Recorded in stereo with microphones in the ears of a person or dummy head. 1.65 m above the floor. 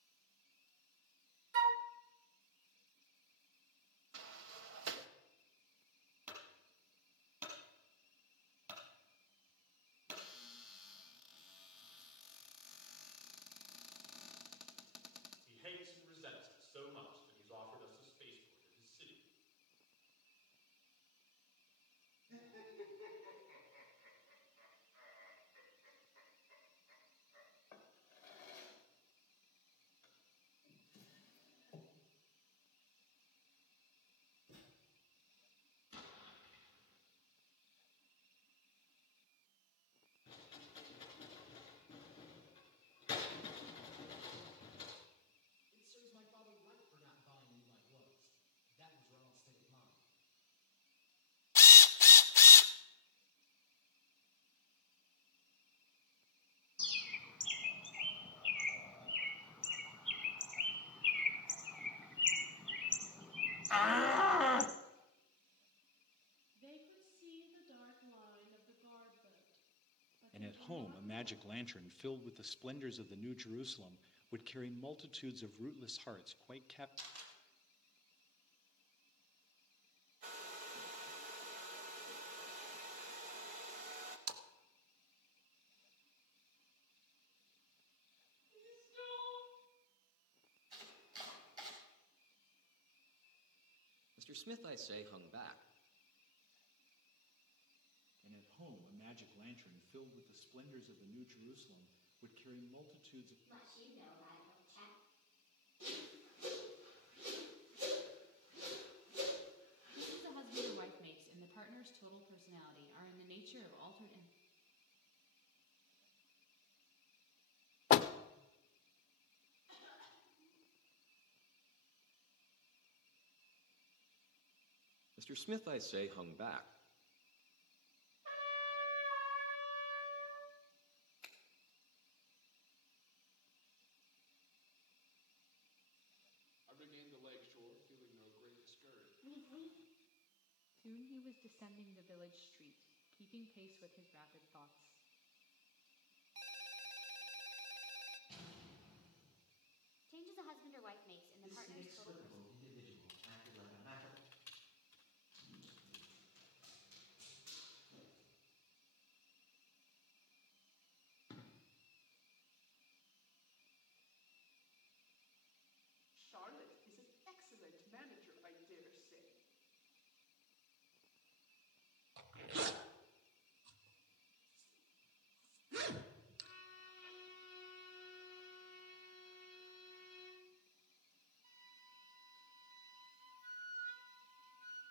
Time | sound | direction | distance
1.5 | a flute | 45° right (ahead or behind) | 0.6 m
4.1 | a sliding door | 70° right (ahead or behind) | 0.9 m
6.3 | a clunk | 15° right (ahead or behind) | 5.5 m
10.1 | a cupboard door | centre (ahead or behind) | 0.9 m
15.5 | a man speaking | 35° right (ahead or behind) | 7 m
22.3 | laughter | 65° right (ahead or behind) | 5.5 m
27.7 | a drawer | 10° left (ahead or behind) | 2 m
34.5 | writing | 75° right (ahead or behind) | 7.5 m
35.9 | an explosion | 30° right (ahead or behind) | 3 m
40.3 | a rattle | 25° left (ahead or behind) | 3 m
45.7 | a man speaking | 40° right (ahead or behind) | 6 m
51.5 | a drill | 20° left (ahead or behind) | 0.5 m
56.8 | a bird | 5° right (ahead or behind) | 1.8 m
63.7 | a shout | centre (ahead or behind) | 1.0 m
66.5 | a woman speaking | 50° right (ahead or behind) | 1.9 m
70.3 | a man speaking | centre (ahead or behind) | 0.5 m
77.0 | a camera shutter | 65° right (ahead or behind) | 2.5 m
80.2 | a hair dryer | 45° right (ahead or behind) | 1.0 m
84.3 | a splash | 60° right (ahead or behind) | 1.2 m
88.5 | crying | 60° right (ahead or behind) | 8.5 m
90.7 | chopping | 25° right (ahead or behind) | 5.5 m
94.2 | a man speaking | 75° right (ahead or behind) | 0.8 m
98.2 | a man speaking | 45° right (ahead or behind) | 1.6 m
103.5 | a woman speaking | 75° right (ahead or behind) | 8 m
105.8 | a whoosh | 70° right (ahead or behind) | 6.5 m
109.9 | a woman speaking | 45° right (ahead or behind) | 1.0 m
117.9 | a door slam | 45° left (ahead or behind) | 0.5 m
119.7 | a cough | 50° right (ahead or behind) | 7 m
125.2 | a man speaking | 45° right (ahead or behind) | 0.5 m
128.2 | a trumpet | 45° right (ahead or behind) | 5 m
131.2 | a finger snap | centre (ahead or behind) | 1.5 m
136.7 | a man speaking | 40° right (ahead or behind) | 2.5 m
139.2 | a child speaking | 15° right (ahead or behind) | 1.3 m
140.8 | a woman speaking | 10° right (ahead or behind) | 0.7 m
146.3 | a ringtone | 35° right (ahead or behind) | 0.7 m
148.3 | an explosion | 30° right (ahead or behind) | 6.5 m
150.1 | a woman speaking | 10° left (ahead or behind) | 1.5 m
151.4 | a man speaking | 80° right | 4.5 m
153.1 | typing on a keyboard | 15° left (ahead or behind) | 2 m
155.3 | running footsteps | 65° right (ahead or behind) | 7.5 m
161.3 | an explosion | 20° left (ahead or behind) | 1.2 m
166.2 | a woman speaking | 5° right (ahead or behind) | 3 m
172.2 | a zipper | 65° right (ahead or behind) | 1.0 m
176.4 | a violin | 10° left (ahead or behind) | 4 m
181.4 | a flute | 45° right (ahead or behind) | 2.5 m